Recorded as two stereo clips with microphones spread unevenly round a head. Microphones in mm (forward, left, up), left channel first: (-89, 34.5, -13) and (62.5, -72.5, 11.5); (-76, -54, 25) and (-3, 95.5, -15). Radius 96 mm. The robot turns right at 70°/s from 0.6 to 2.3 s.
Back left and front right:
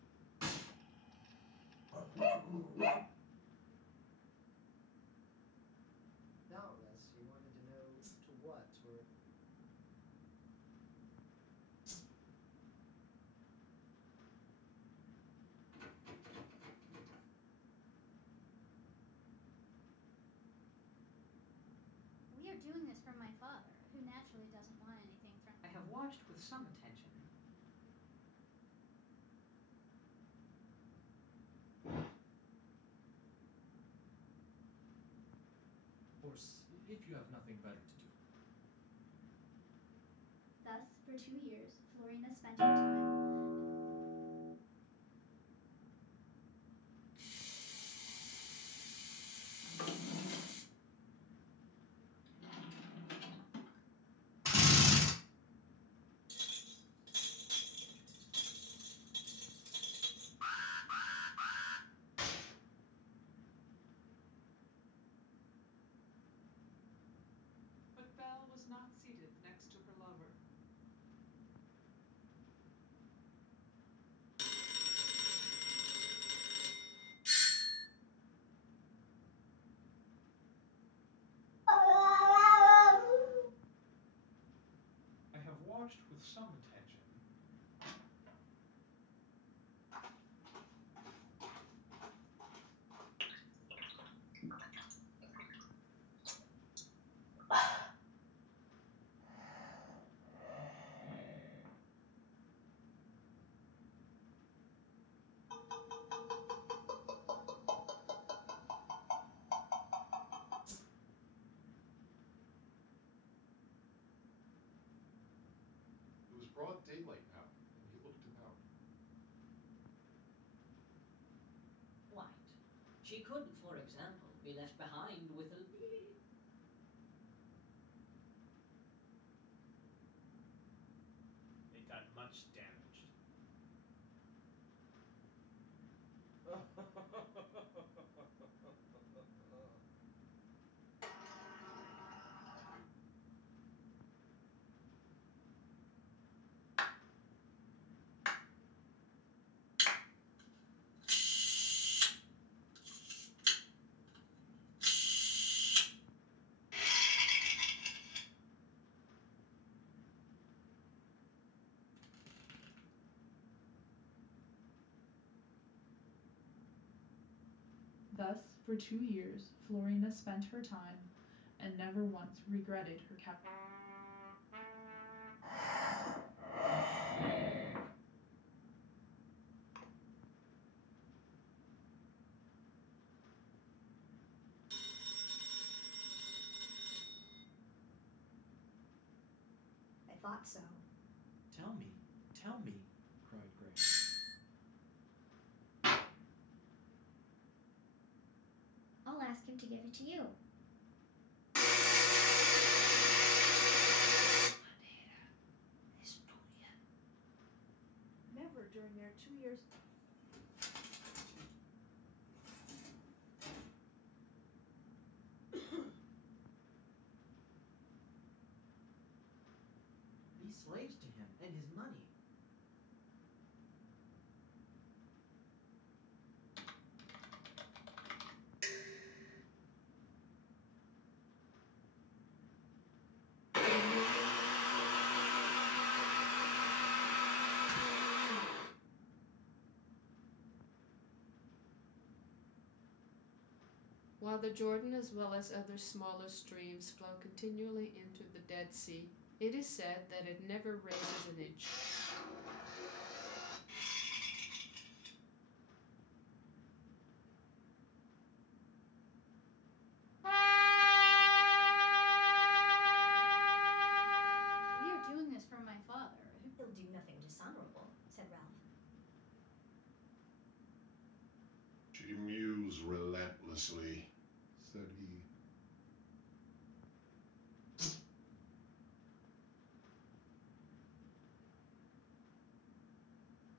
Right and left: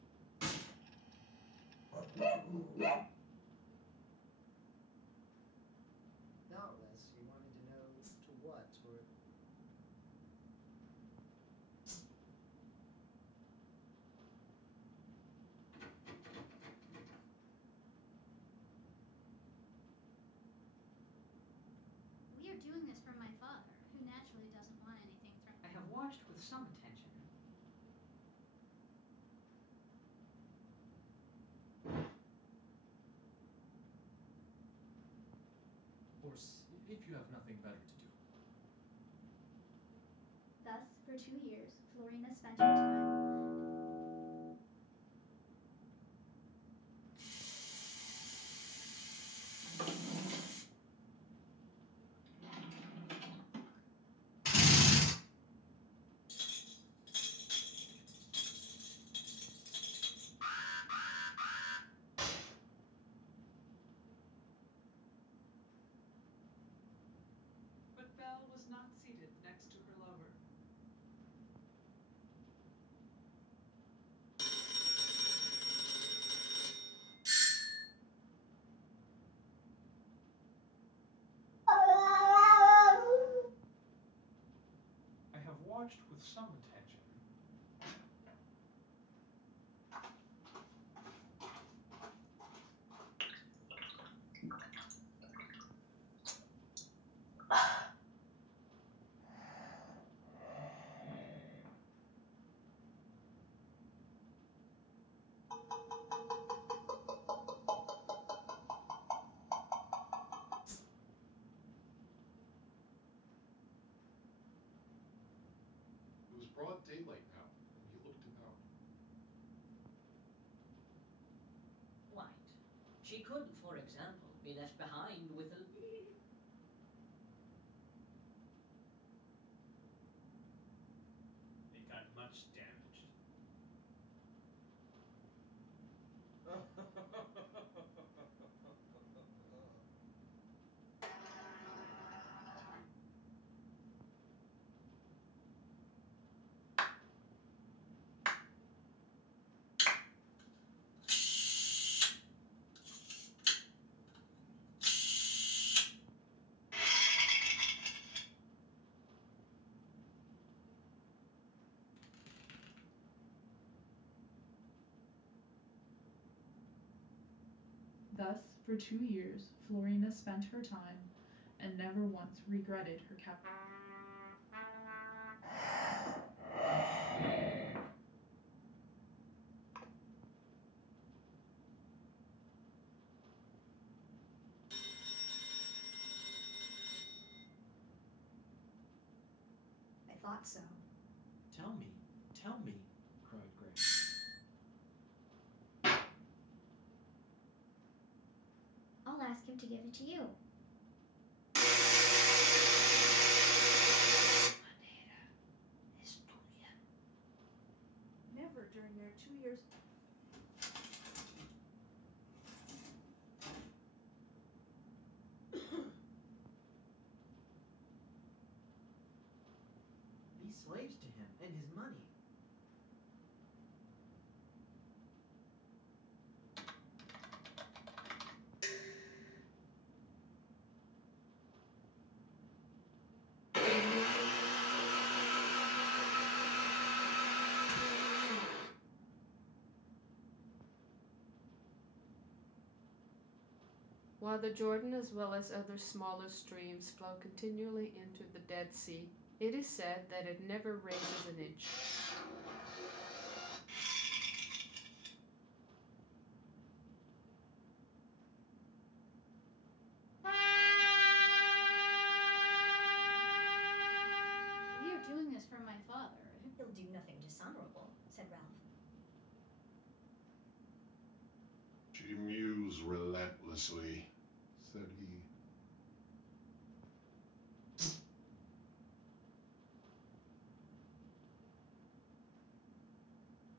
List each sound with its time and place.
0.4 s a gunshot: 25° left, 1.3 m; by 0.7 s 35° left, 1.3 m
1.9 s a dog barking: 155° right, 1.5 m; by 3.1 s 125° right, 1.5 m
6.5 s a man speaking: 45° left, 1.3 m
8.0 s a whoosh: 55° right, 0.6 m
11.9 s a whoosh: straight behind, 1.0 m
15.7 s a rattle: 50° right, 1.4 m
22.3 s a woman speaking: 115° right, 0.6 m
25.6 s a man speaking: 130° right, 0.9 m
31.8 s a thud: 95° left, 0.8 m
36.2 s a man speaking: 20° left, 0.9 m
40.6 s a woman speaking: 70° right, 1.0 m
42.6 s a guitar: 30° right, 0.9 m
47.1 s a running tap: 175° right, 0.9 m
49.6 s a drawer: 115° left, 0.7 m
54.5 s a drill: 105° right, 1.2 m
56.3 s a clink: 105° right, 1.1 m
60.4 s an alarm: 125° right, 1.7 m
62.2 s a gunshot: 135° left, 1.1 m
68.0 s a woman speaking: 135° right, 1.3 m
74.4 s a phone ringing: straight behind, 0.6 m
77.2 s a doorbell: 75° left, 0.6 m
81.7 s a scream: 130° left, 0.9 m
85.3 s a man speaking: 25° left, 0.9 m
87.8 s crushing: 60° right, 0.7 m
89.9 s footsteps: 65° left, 1.3 m; by 93.1 s 125° right, 1.6 m
93.2 s a gasp: 30° left, 0.8 m
99.2 s breathing: 75° right, 1.4 m
105.5 s tapping: 165° left, 1.0 m
110.7 s a whoosh: 95° right, 1.0 m
116.3 s a man speaking: 115° right, 1.3 m
122.1 s a man speaking: 40° left, 1.1 m
125.7 s laughter: 125° right, 1.3 m
131.7 s a man speaking: 125° right, 1.1 m
136.4 s laughter: 45° left, 0.9 m
141.0 s a sliding door: 150° right, 1.3 m
146.8 s a clap: 105° left, 0.8 m
149.8 s a camera shutter: 50° right, 1.2 m
156.7 s a whoosh: 175° right, 0.9 m
162.0 s a squeak: 110° right, 0.6 m
168.1 s a woman speaking: 150° right, 1.0 m
173.4 s a trumpet: 25° left, 0.5 m
175.4 s breathing: 50° right, 1.3 m
179.8 s a splash: 130° left, 0.6 m
184.7 s a phone ringing: 35° right, 0.8 m
190.1 s a woman speaking: 55° left, 1.1 m
191.5 s a man speaking: 60° right, 0.6 m
193.8 s a doorbell: 140° left, 1.4 m
195.8 s a clap: 50° right, 0.8 m
199.1 s a woman speaking: 75° right, 0.8 m
201.6 s a buzzer: 70° left, 0.7 m
204.6 s whispering: 45° right, 1.0 m
208.3 s a woman speaking: 45° left, 1.0 m
209.7 s a cupboard door: 135° right, 1.0 m
215.5 s a cough: 170° left, 0.6 m
220.4 s a man speaking: 15° left, 0.7 m
226.6 s typing on a keyboard: 160° left, 0.6 m
228.6 s dishes clattering: 60° right, 0.7 m
233.5 s a blender: 135° right, 1.4 m
237.7 s snoring: 120° right, 1.6 m
244.2 s a woman speaking: 130° left, 0.5 m
250.9 s a camera shutter: 145° right, 0.6 m
253.7 s a whoosh: 65° left, 0.7 m
260.2 s a trumpet: 150° right, 0.8 m
264.7 s a woman speaking: 160° right, 0.8 m
266.6 s a woman speaking: 25° left, 0.8 m
271.9 s a man speaking: 50° right, 0.7 m
277.8 s a whoosh: 60° left, 0.9 m